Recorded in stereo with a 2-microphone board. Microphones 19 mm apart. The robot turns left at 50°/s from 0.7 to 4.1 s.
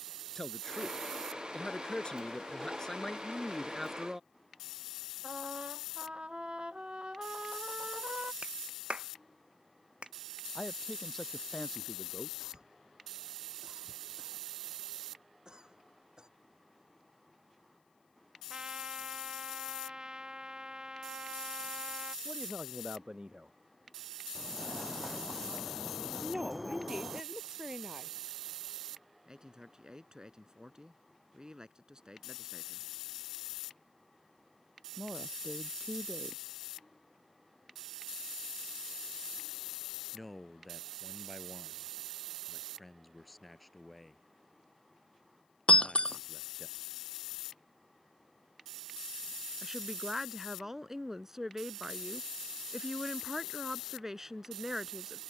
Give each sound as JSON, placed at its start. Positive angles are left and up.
{"t": 0.3, "sound": "a man speaking", "azimuth_deg": 150}
{"t": 5.2, "sound": "a trumpet", "side_deg": -55}
{"t": 8.4, "sound": "a clap", "side_deg": -80}
{"t": 10.6, "sound": "a man speaking", "side_deg": 5}
{"t": 12.4, "sound": "a cough", "side_deg": -45}
{"t": 18.5, "sound": "a trumpet", "side_deg": -40}
{"t": 22.2, "sound": "a man speaking", "side_deg": -55}
{"t": 24.4, "sound": "a fire alarm", "side_deg": -5}
{"t": 26.2, "sound": "a woman speaking", "side_deg": -35}
{"t": 29.3, "sound": "a man speaking", "side_deg": -40}
{"t": 35.0, "sound": "a woman speaking", "side_deg": -5}
{"t": 40.1, "sound": "a man speaking", "side_deg": 0}
{"t": 45.7, "sound": "breaking glass", "side_deg": 85}
{"t": 49.6, "sound": "a woman speaking", "side_deg": -20}